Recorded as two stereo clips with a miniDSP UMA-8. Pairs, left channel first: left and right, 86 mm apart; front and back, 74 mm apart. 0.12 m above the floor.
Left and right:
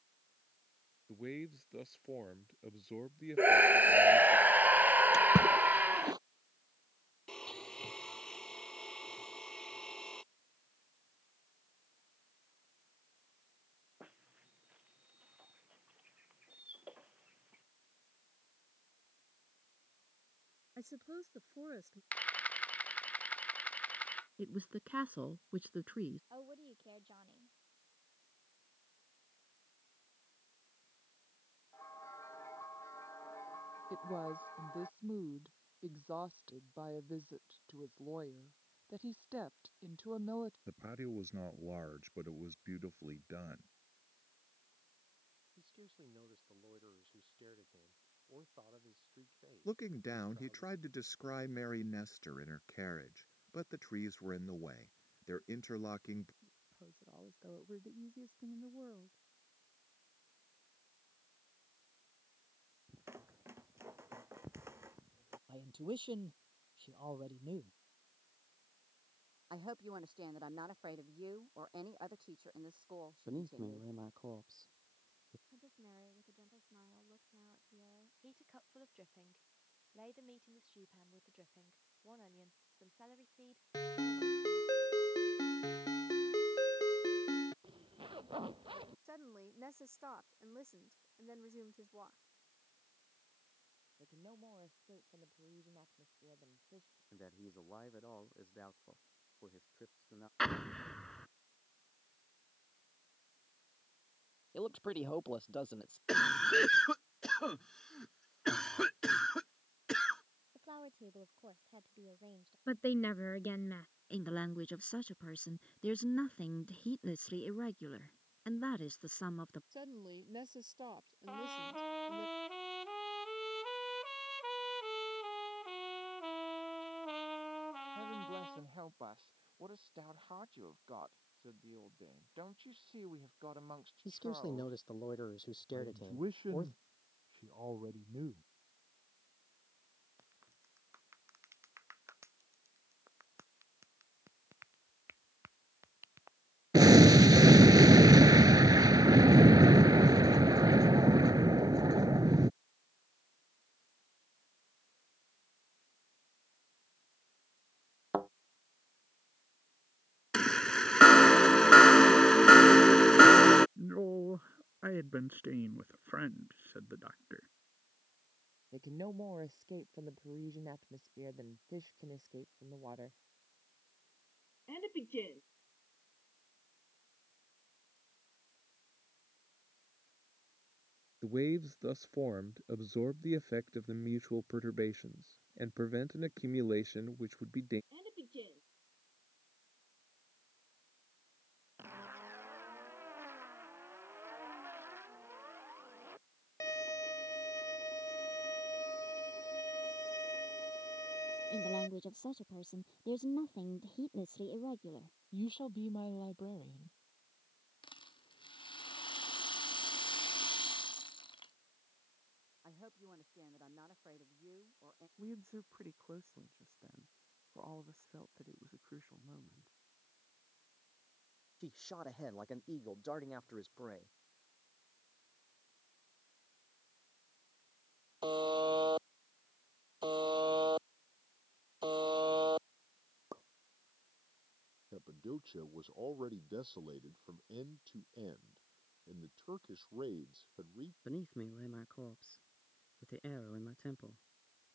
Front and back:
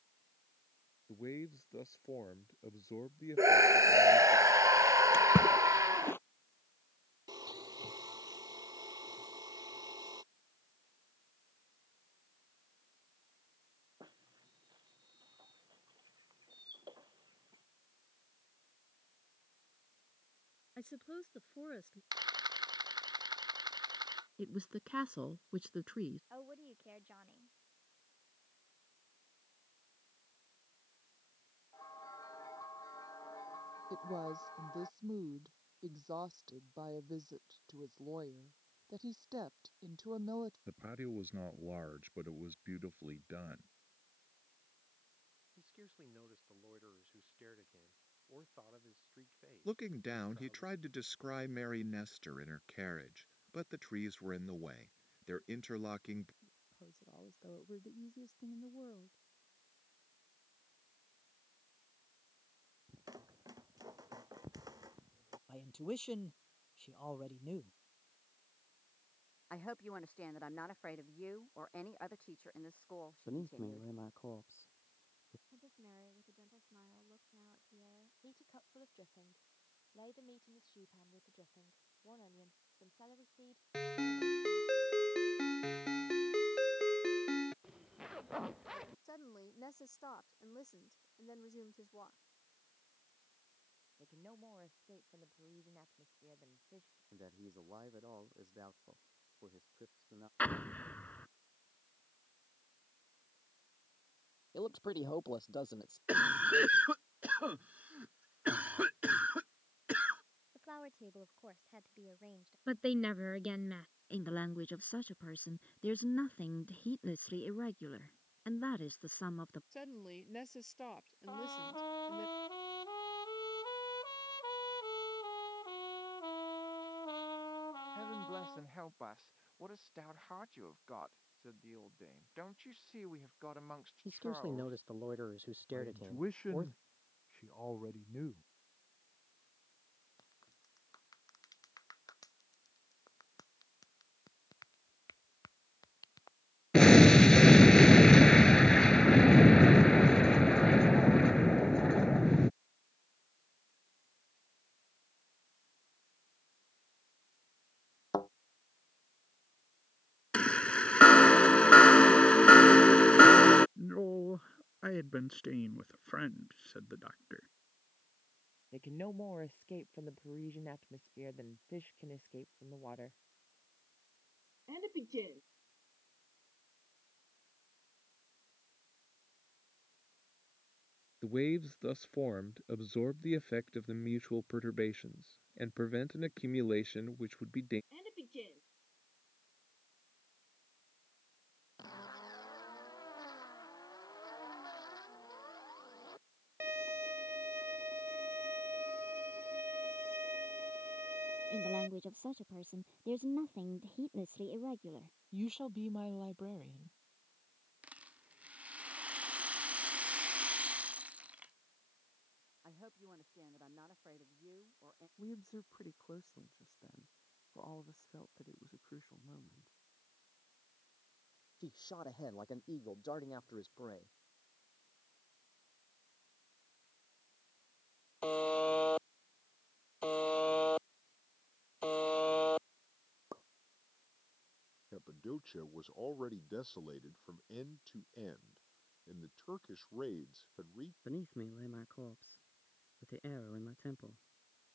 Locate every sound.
1.1 s a man speaking: 5° right
3.4 s a scream: 155° right
5.1 s a splash: 55° right
7.3 s a blender: 170° left
14.0 s a squeak: 165° right
20.8 s a woman speaking: 70° right
22.1 s a camera shutter: 165° left
24.4 s a woman speaking: 130° right
26.3 s a woman speaking: 110° right
31.7 s a bell: 35° left
33.9 s a woman speaking: 160° right
40.7 s a man speaking: 130° right
45.6 s a man speaking: 105° right
49.6 s a man speaking: 95° left
56.4 s a woman speaking: 20° right
62.9 s a squeak: 150° right
65.5 s a man speaking: 80° right
69.5 s a woman speaking: 70° right
73.3 s a man speaking: 50° right
75.5 s a woman speaking: 135° right
78.2 s a woman speaking: 10° right
83.7 s a ringtone: 80° left
87.6 s a zipper: 95° right
89.0 s a woman speaking: 30° right
94.0 s a woman speaking: 105° right
97.1 s a man speaking: 165° left
100.4 s an explosion: 10° left
104.5 s a man speaking: 15° left
106.1 s a cough: 165° left
110.5 s a woman speaking: 100° right
112.7 s a woman speaking: 110° left
114.1 s a woman speaking: 35° left
119.7 s a woman speaking: 85° right
121.3 s a trumpet: straight ahead
128.0 s a man speaking: 95° right
134.1 s a man speaking: 115° left
135.7 s a man speaking: 75° right
140.2 s a crack: 30° right
146.7 s an explosion: 75° right
158.1 s a thud: 15° right
160.3 s a chime: 25° left
163.8 s a man speaking: 70° right
168.7 s a woman speaking: 60° right
174.7 s a woman speaking: 150° left
181.2 s a man speaking: 75° right
187.9 s a woman speaking: 85° right
191.8 s a zipper: 25° right
196.6 s a violin: 135° left
201.5 s a woman speaking: 115° left
205.3 s a woman speaking: 100° left
207.8 s a rattle: 110° left
212.6 s a woman speaking: 140° right
215.2 s a woman speaking: 30° right
221.6 s a man speaking: 5° left
228.2 s a buzzer: 75° right
233.3 s a pop: 135° right
234.9 s a man speaking: 80° right
241.1 s a man speaking: 25° left